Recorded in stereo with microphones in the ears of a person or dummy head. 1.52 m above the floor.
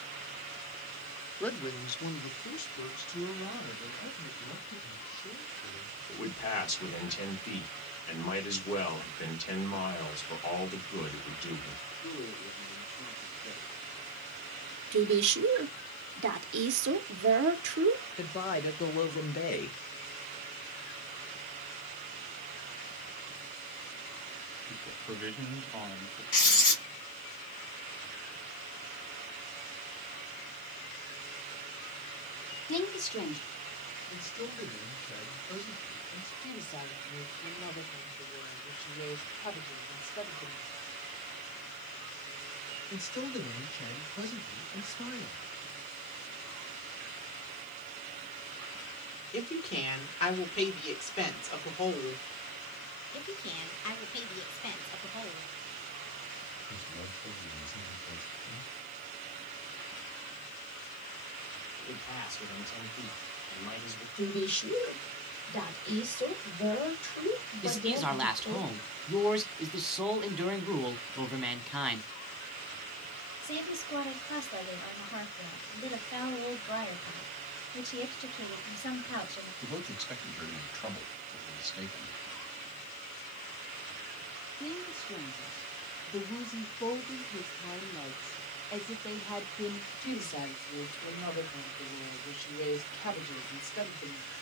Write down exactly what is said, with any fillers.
Redwing was one of the first birds to arrive, and Everett left it in short term. It would pass within ten feet, and might as well have been ten miles for all the good it would do him. To be sure, that is so very true. Goodbye to Golovin Bay. Provisions on... Thank you, stranger. And still within said presently. And Stu decided to move to another part of the world, where she raised cabbages instead of them. And still within chatted pleasantly and smiled. If you can, I will pay the expense of the whole. If you can, I will pay the expense of the whole. It would pass within ten feet, and might as well... To be sure, that is so very true. This is our last home. Yours is the sole enduring rule over mankind. Sandy squatted cross-legged on the hearthrug and lit a foul old briar pipe, which he extricated from some pouch in the... We both expected her to make trouble, but were mistaken. Then the strangers, the woozy folded his hind legs, as if they had been two sides to another part of the world, where she raised cabbages instead of them.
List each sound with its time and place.
1.4 s a man speaking: 5° left (ahead or behind), 0.7 m; by 6.0 s 60° left (ahead or behind), 4 m
6.1 s a man speaking: 35° left (ahead or behind), 1.9 m
12.0 s a man speaking: 45° left (ahead or behind), 2 m
14.9 s a woman speaking: 60° right (ahead or behind), 0.8 m
18.2 s a woman speaking: 45° left (ahead or behind), 0.8 m
24.7 s a man speaking: 10° right (ahead or behind), 1.2 m
26.3 s writing: 60° left (ahead or behind), 3.5 m
32.7 s a woman speaking: 40° left (ahead or behind), 2 m
34.1 s a man speaking: 35° left (ahead or behind), 3 m
36.4 s a woman speaking: 30° left (ahead or behind), 1.2 m
42.9 s a man speaking: 45° left (ahead or behind), 3.5 m
49.3 s a woman speaking: 35° left (ahead or behind), 1.8 m
53.1 s a woman speaking: 80° left, 1.6 m
56.7 s a man speaking: 40° left (ahead or behind), 3 m
61.8 s a man speaking: 40° left (ahead or behind), 2 m
64.2 s a woman speaking: 35° left (ahead or behind), 2.5 m
67.6 s a man speaking: 5° right (ahead or behind), 1.0 m
73.4 s a woman speaking: 30° left (ahead or behind), 3.5 m
79.6 s a man speaking: centre (ahead or behind), 1.3 m
84.6 s a woman speaking: 10° left (ahead or behind), 0.8 m
90.0 s a woman speaking: 50° left (ahead or behind), 2.5 m